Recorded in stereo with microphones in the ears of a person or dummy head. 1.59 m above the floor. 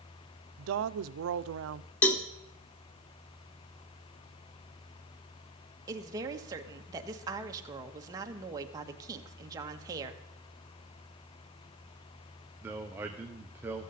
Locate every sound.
0.6 s a woman speaking: 75° right (ahead or behind), 0.6 m
2.0 s a cowbell: 5° left (ahead or behind), 0.6 m
5.9 s a woman speaking: 20° right (ahead or behind), 1.5 m
12.6 s a man speaking: 15° right (ahead or behind), 1.1 m